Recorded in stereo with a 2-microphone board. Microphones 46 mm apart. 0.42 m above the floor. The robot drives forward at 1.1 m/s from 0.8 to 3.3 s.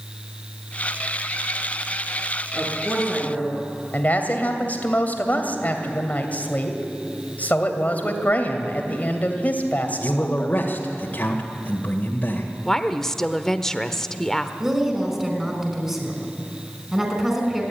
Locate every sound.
2.5 s a woman speaking: 10° right (ahead or behind), 6.5 m; by 3.6 s 15° right (ahead or behind), 6 m
3.9 s a woman speaking: 35° left (ahead or behind), 2.5 m
10.0 s a man speaking: 40° left (ahead or behind), 1.8 m
12.7 s a woman speaking: 10° left (ahead or behind), 0.9 m
14.6 s a woman speaking: 10° right (ahead or behind), 4.5 m